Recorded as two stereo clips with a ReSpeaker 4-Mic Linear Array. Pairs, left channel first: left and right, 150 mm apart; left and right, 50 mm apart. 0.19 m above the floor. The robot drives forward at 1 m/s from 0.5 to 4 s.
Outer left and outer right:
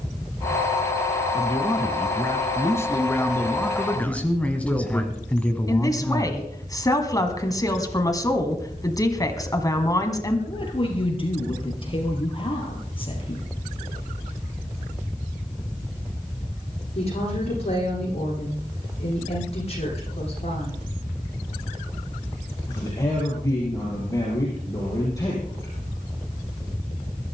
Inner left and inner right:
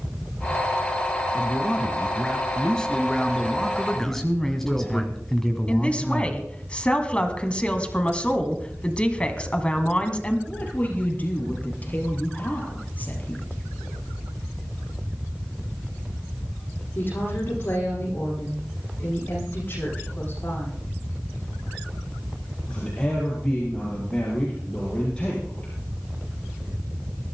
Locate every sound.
1.3 s a man speaking: 15° left (ahead or behind), 1.6 m; by 5.0 s 10° left (ahead or behind), 2 m
4.0 s a man speaking: 10° left (ahead or behind), 1.6 m
5.7 s a man speaking: 25° left (ahead or behind), 1.8 m
10.5 s a woman speaking: 35° left (ahead or behind), 3.5 m
16.9 s a woman speaking: 45° left (ahead or behind), 10 m
22.7 s a man speaking: 25° left (ahead or behind), 4.5 m